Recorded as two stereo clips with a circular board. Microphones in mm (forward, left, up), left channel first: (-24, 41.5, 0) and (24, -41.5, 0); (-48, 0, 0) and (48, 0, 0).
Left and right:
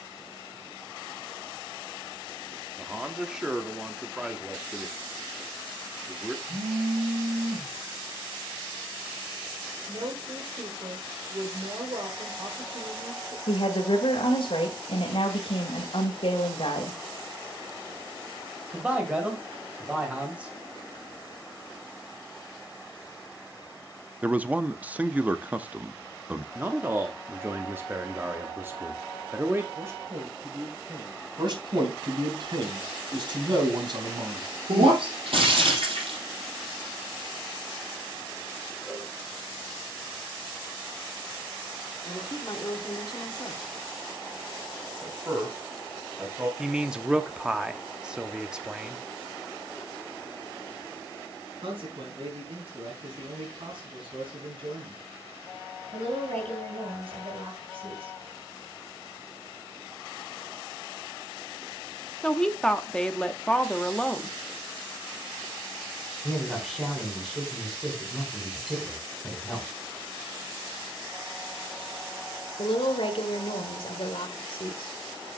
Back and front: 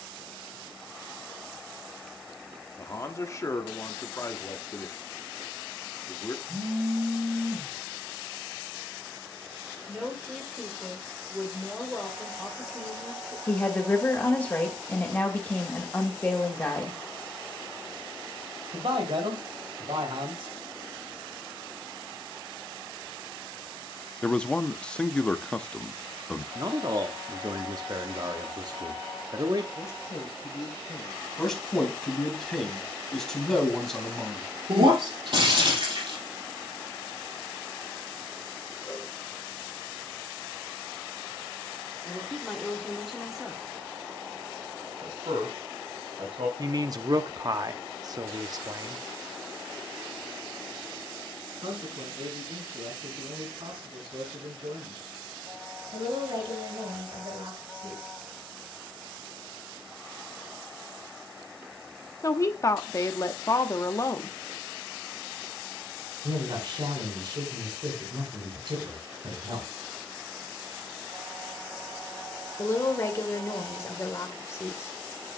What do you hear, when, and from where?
2.8 s a man speaking: 140° right, 1.4 m
6.5 s a phone buzzing: 30° right, 6 m
9.9 s a woman speaking: 85° right, 2.5 m
13.5 s a woman speaking: 110° left, 2 m
18.7 s a man speaking: 20° left, 3.5 m
24.2 s a man speaking: 115° right, 0.6 m
26.6 s a man speaking: 5° right, 0.9 m
29.8 s a man speaking: 120° right, 3 m
31.4 s a man speaking: 95° right, 3.5 m
34.7 s breaking glass: 35° right, 5.5 m
38.9 s a cowbell: 135° right, 3 m
42.0 s a woman speaking: 85° left, 1.8 m
45.0 s a man speaking: 5° left, 3.5 m
46.6 s a man speaking: 20° left, 0.8 m
51.6 s a man speaking: 30° right, 5 m
55.9 s a woman speaking: 35° right, 7 m
62.2 s a woman speaking: 165° right, 0.9 m
66.2 s a man speaking: 30° left, 4 m
72.6 s a woman speaking: 120° left, 2 m